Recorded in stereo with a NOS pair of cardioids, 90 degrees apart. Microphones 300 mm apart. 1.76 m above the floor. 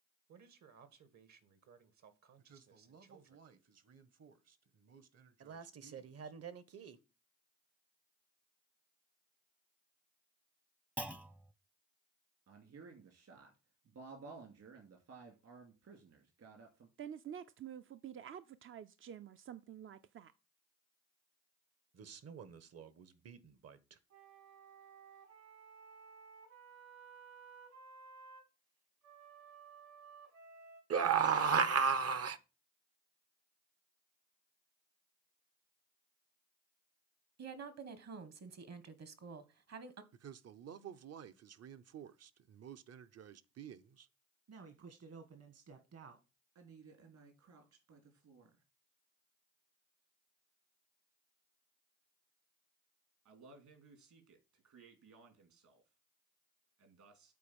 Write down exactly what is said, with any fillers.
What is your observation regarding self-consciousness in children? Because the love of life is reinforced in most energized At last he said he hadn't any key. On hearing the shot, Bob Ollinger and the five armed prisoners got up from... Then his next move will be to advertise Jim or something like that. The snow on this log was beaten by... T He had not been at home since he entered the school, having... Because the love of life is reinforced in most energized beings. Now he pushed it open and stepped out. Anita and I crouched by the floor. I love him who seeketh to create beyond himself, and thus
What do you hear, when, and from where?
0.3 s a man speaking: 65° right, 1.9 m
2.4 s a man speaking: 55° right, 1.5 m
5.4 s a man speaking: 50° right, 1.2 m
11.0 s a clunk: 5° right, 0.7 m
12.5 s a man speaking: 55° right, 2.5 m
17.0 s a woman speaking: 40° right, 0.6 m
21.9 s a man speaking: 55° right, 1.3 m
24.1 s a flute: 70° right, 3.5 m
30.9 s a scream: 55° right, 1.0 m
37.4 s a woman speaking: 55° right, 1.7 m
40.1 s a man speaking: 55° right, 0.9 m
44.5 s a man speaking: 55° right, 1.8 m
46.5 s a woman speaking: 65° right, 3.5 m
53.2 s a man speaking: 65° right, 3.5 m